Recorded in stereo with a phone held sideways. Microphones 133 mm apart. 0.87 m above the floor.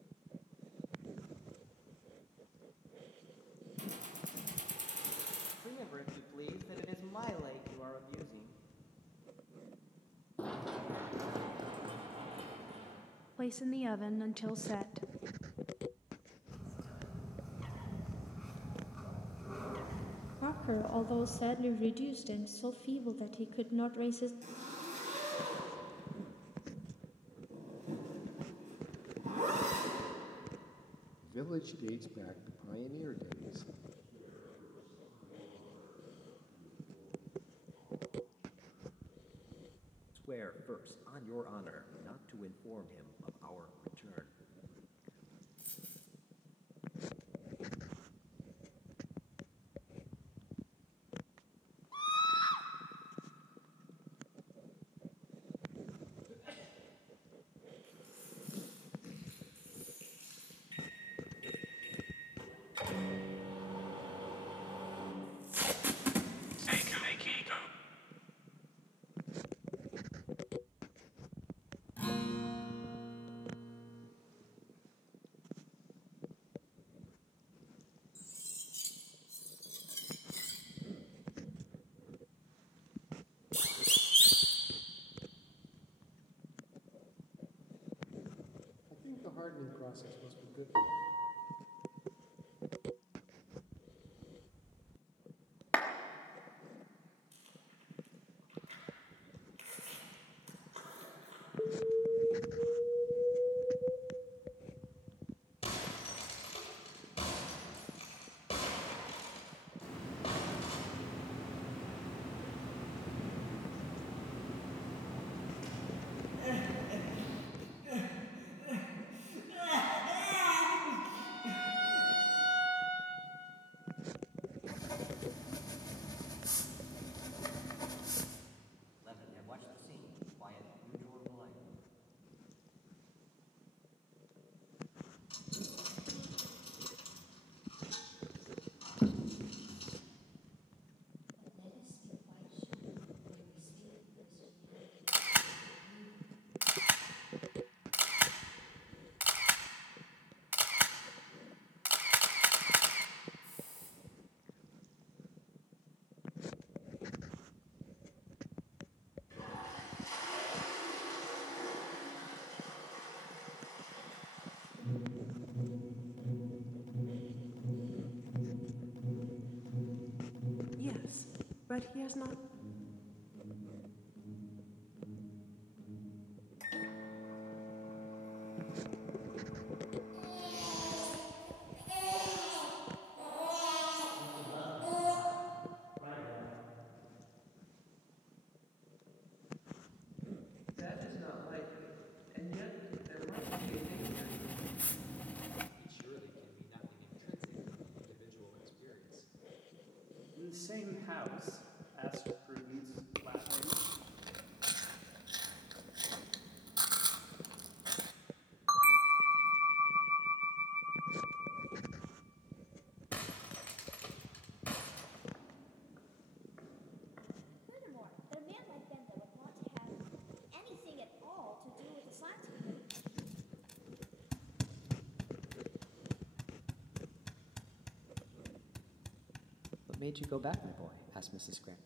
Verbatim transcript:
Remember, if you please, that it is my leg you are abusing. Place in the oven until set. Parker, although sadly reduced and so feeble that he could not raise his... The village dates back to pioneer days. Swear first, on your honor, not to inform him of our return. Hardening process must be good. But he has not... That is not likely, and yet there might be a danger. It surely can be nothing intrinsic to the individual experience. In the same house, asked Prudence, laughing. Furthermore, that a man like Benda would want to have anything at all to do with the science community. What made you go back, my boy? Asked Missus Grant.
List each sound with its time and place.
3.8 s keys jangling: 65° right (ahead or behind), 1.3 m; by 5.5 s 55° right (ahead or behind), 2 m
5.6 s a man speaking: 30° left (ahead or behind), 1.3 m
10.4 s running footsteps: 10° left (ahead or behind), 1.6 m; by 13.0 s 55° right (ahead or behind), 4.5 m
13.4 s a woman speaking: 5° left (ahead or behind), 0.5 m
16.5 s a bird: centre (ahead or behind), 5.5 m
20.4 s a woman speaking: 55° left (ahead or behind), 1.0 m
24.4 s a zipper: 80° right, 5 m
31.2 s a man speaking: 35° left (ahead or behind), 1.1 m
34.0 s a man speaking: 65° right (ahead or behind), 6.5 m
40.1 s a man speaking: 15° left (ahead or behind), 0.8 m
45.6 s a dropped coin: 10° left (ahead or behind), 1.1 m
51.9 s a scream: 35° left (ahead or behind), 1.2 m
56.3 s a sneeze: 15° right (ahead or behind), 1.3 m
57.8 s keys jangling: 20° right (ahead or behind), 8.5 m
60.7 s a microwave: 40° right (ahead or behind), 4.5 m
65.2 s tape being pulled: 15° right (ahead or behind), 1.3 m
66.6 s whispering: 5° left (ahead or behind), 1.1 m
72.0 s a guitar: 15° left (ahead or behind), 1.9 m
78.2 s cutlery clinking: 25° left (ahead or behind), 1.8 m
83.5 s a siren: 75° left (ahead or behind), 3.5 m; by 84.6 s 80° left, 3 m
88.9 s a man speaking: 40° left (ahead or behind), 2 m
90.8 s a piano: 35° right (ahead or behind), 0.8 m
95.7 s a clap: 15° left (ahead or behind), 1.2 m
97.3 s chewing: 60° right (ahead or behind), 4 m
101.6 s an alarm: centre (ahead or behind), 0.8 m
105.6 s breaking glass: 45° left (ahead or behind), 8.5 m
109.8 s a hiss: 5° left (ahead or behind), 7.5 m
116.4 s crying: 70° right (ahead or behind), 4.5 m
121.2 s a violin: 35° right (ahead or behind), 6.5 m
124.7 s writing: 30° left (ahead or behind), 1.1 m
129.0 s a man speaking: 15° right (ahead or behind), 4.5 m
135.3 s a dropped coin: 50° left (ahead or behind), 1.2 m
139.0 s a thud: 15° left (ahead or behind), 1.0 m
141.4 s a woman speaking: 40° right (ahead or behind), 6 m
145.1 s a camera shutter: 15° right (ahead or behind), 0.7 m
153.4 s a hiss: centre (ahead or behind), 7 m
159.3 s a toilet flushing: 25° left (ahead or behind), 6 m
164.8 s an alarm: 80° right, 7.5 m
170.8 s a woman speaking: 15° left (ahead or behind), 1.1 m
172.5 s an alarm: 5° right (ahead or behind), 9 m
176.6 s a microwave: 70° left (ahead or behind), 1.0 m
180.1 s a baby crying: 75° right (ahead or behind), 10 m
184.2 s a man speaking: 85° right, 9 m
190.8 s a woman speaking: 15° left (ahead or behind), 6.5 m
193.3 s writing: 10° left (ahead or behind), 0.5 m
195.8 s a man speaking: 40° left (ahead or behind), 3 m
200.4 s a man speaking: 30° right (ahead or behind), 2.5 m
203.2 s chewing: 35° right (ahead or behind), 0.6 m
208.7 s a bell: 25° right (ahead or behind), 1.3 m
213.1 s breaking glass: 15° left (ahead or behind), 2.0 m
215.3 s footsteps: 10° left (ahead or behind), 2.0 m; by 217.6 s 5° left (ahead or behind), 3 m
217.7 s a woman speaking: 50° right (ahead or behind), 1.3 m
222.9 s tape being pulled: 5° left (ahead or behind), 0.7 m
229.9 s a man speaking: 40° right (ahead or behind), 0.7 m